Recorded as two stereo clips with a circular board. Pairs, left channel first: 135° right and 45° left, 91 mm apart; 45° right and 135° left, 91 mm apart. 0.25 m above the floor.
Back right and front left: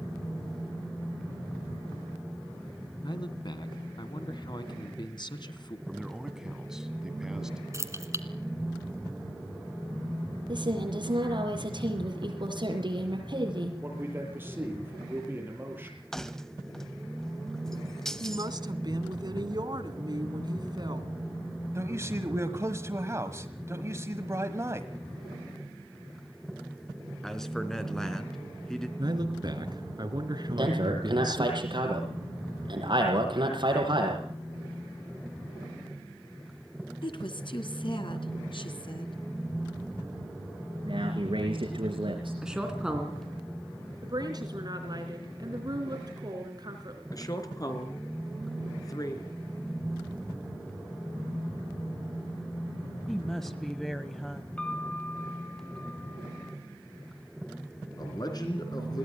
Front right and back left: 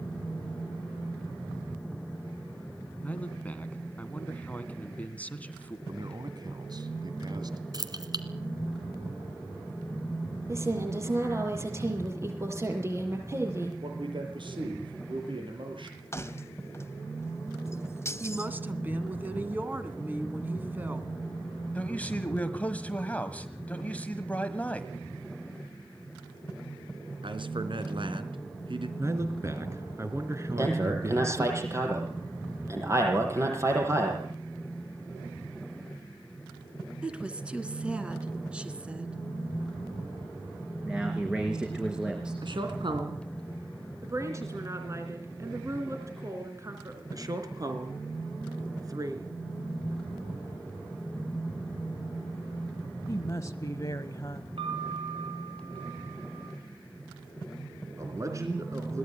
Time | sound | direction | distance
3.0 | a man speaking | 115° right | 2.5 m
5.9 | a man speaking | 125° left | 2 m
7.7 | keys jangling | 100° left | 1.9 m
10.5 | a woman speaking | 75° left | 7.5 m
13.8 | a man speaking | 110° left | 8 m
16.1 | keys jangling | 55° right | 0.9 m
18.2 | a woman speaking | 70° left | 3 m
21.8 | a man speaking | 15° left | 1.4 m
27.2 | a man speaking | 140° left | 3 m
29.0 | a man speaking | 80° left | 3.5 m
30.5 | a man speaking | 80° left | 9 m
37.0 | a woman speaking | 150° right | 2.5 m
40.9 | a man speaking | 55° left | 3.5 m
42.4 | a woman speaking | 125° left | 3 m
44.0 | a woman speaking | 80° left | 3.5 m
47.1 | a woman speaking | straight behind | 3.5 m
53.1 | a woman speaking | 55° right | 1.3 m
54.6 | a piano | 150° left | 3 m
58.0 | a man speaking | 175° right | 3.5 m